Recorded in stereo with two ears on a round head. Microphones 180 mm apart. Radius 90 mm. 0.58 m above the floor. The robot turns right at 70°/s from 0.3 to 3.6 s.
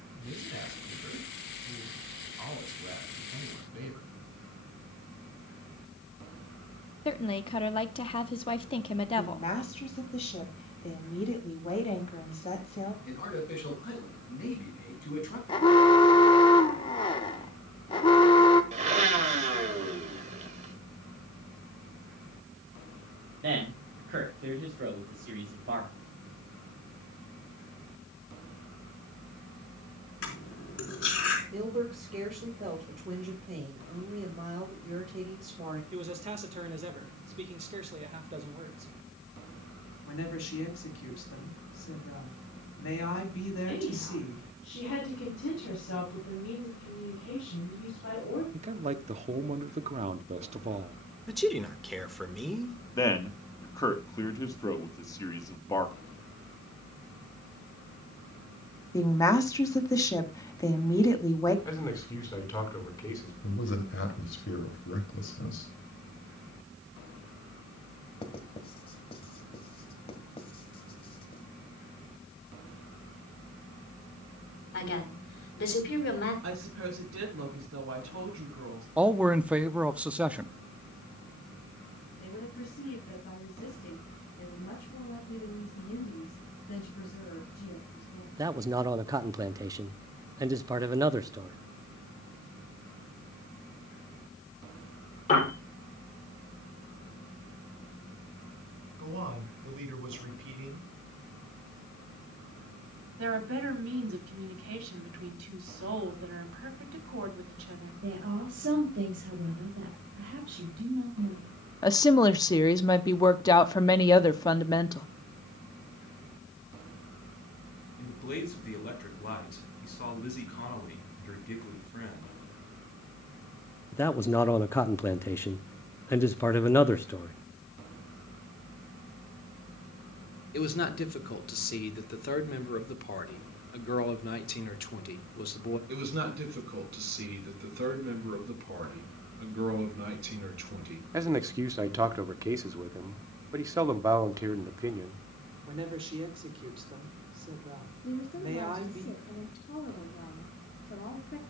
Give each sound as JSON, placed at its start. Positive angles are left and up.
{"t": 0.2, "sound": "a man speaking", "azimuth_deg": 35, "distance_m": 6.5}
{"t": 7.0, "sound": "a woman speaking", "side_deg": 25, "distance_m": 0.8}
{"t": 9.2, "sound": "a woman speaking", "side_deg": 30, "distance_m": 3.0}
{"t": 13.1, "sound": "a man speaking", "side_deg": 45, "distance_m": 6.5}
{"t": 15.5, "sound": "an alarm", "side_deg": 25, "distance_m": 1.0}
{"t": 18.7, "sound": "a blender", "side_deg": -35, "distance_m": 2.5}
{"t": 23.4, "sound": "a man speaking", "side_deg": -60, "distance_m": 3.0}
{"t": 30.2, "sound": "cutlery clinking", "side_deg": 70, "distance_m": 4.0}
{"t": 31.5, "sound": "a woman speaking", "side_deg": -40, "distance_m": 3.0}
{"t": 35.9, "sound": "a man speaking", "side_deg": -35, "distance_m": 1.6}
{"t": 40.1, "sound": "a woman speaking", "side_deg": 75, "distance_m": 4.5}
{"t": 43.7, "sound": "a woman speaking", "side_deg": 75, "distance_m": 5.0}
{"t": 48.5, "sound": "a man speaking", "side_deg": -35, "distance_m": 0.7}
{"t": 51.3, "sound": "a man speaking", "side_deg": 0, "distance_m": 1.5}
{"t": 53.0, "sound": "a man speaking", "side_deg": 20, "distance_m": 1.1}
{"t": 58.9, "sound": "a woman speaking", "side_deg": 15, "distance_m": 1.2}
{"t": 61.6, "sound": "a man speaking", "side_deg": 20, "distance_m": 4.5}
{"t": 63.4, "sound": "a man speaking", "side_deg": 60, "distance_m": 2.5}
{"t": 68.2, "sound": "writing", "side_deg": 30, "distance_m": 1.7}
{"t": 74.7, "sound": "a woman speaking", "side_deg": 60, "distance_m": 3.5}
{"t": 76.4, "sound": "a woman speaking", "side_deg": -80, "distance_m": 5.5}
{"t": 79.0, "sound": "a man speaking", "side_deg": -5, "distance_m": 0.7}
{"t": 82.1, "sound": "a woman speaking", "side_deg": 50, "distance_m": 9.0}
{"t": 88.3, "sound": "a man speaking", "side_deg": -15, "distance_m": 0.6}
{"t": 95.3, "sound": "a piano", "side_deg": 40, "distance_m": 6.5}
{"t": 99.0, "sound": "a man speaking", "side_deg": -70, "distance_m": 4.5}
{"t": 103.2, "sound": "a woman speaking", "side_deg": -75, "distance_m": 3.0}
{"t": 108.0, "sound": "a woman speaking", "side_deg": -60, "distance_m": 2.5}
{"t": 111.8, "sound": "a woman speaking", "side_deg": 20, "distance_m": 0.6}
{"t": 118.0, "sound": "a man speaking", "side_deg": 55, "distance_m": 4.5}
{"t": 123.9, "sound": "a man speaking", "side_deg": 10, "distance_m": 0.6}
{"t": 130.5, "sound": "a man speaking", "side_deg": 50, "distance_m": 1.2}
{"t": 135.9, "sound": "a man speaking", "side_deg": -55, "distance_m": 5.0}
{"t": 141.1, "sound": "a man speaking", "side_deg": -15, "distance_m": 0.9}
{"t": 145.7, "sound": "a woman speaking", "side_deg": -25, "distance_m": 2.0}
{"t": 148.0, "sound": "a woman speaking", "side_deg": 45, "distance_m": 1.7}